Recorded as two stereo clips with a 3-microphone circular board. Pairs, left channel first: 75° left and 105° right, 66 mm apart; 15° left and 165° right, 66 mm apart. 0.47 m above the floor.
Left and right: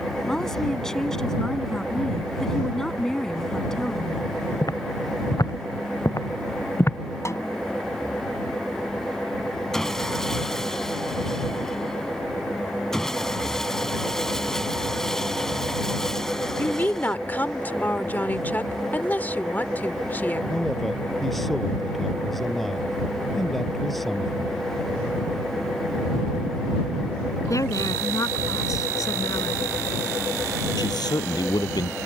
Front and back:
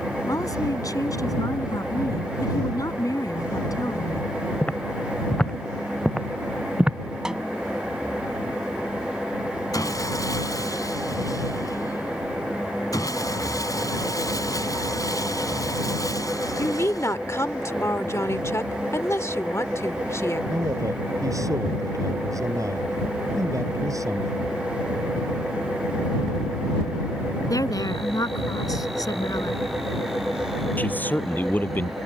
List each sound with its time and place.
0.3 s a woman speaking: 5° right
4.6 s footsteps: 80° left; by 7.0 s 130° left
7.2 s a snare drum: 115° left
9.7 s sawing: 5° right
16.6 s a woman speaking: 25° left
20.5 s a man speaking: 165° left
27.5 s a woman speaking: 40° left
30.8 s a man speaking: 80° left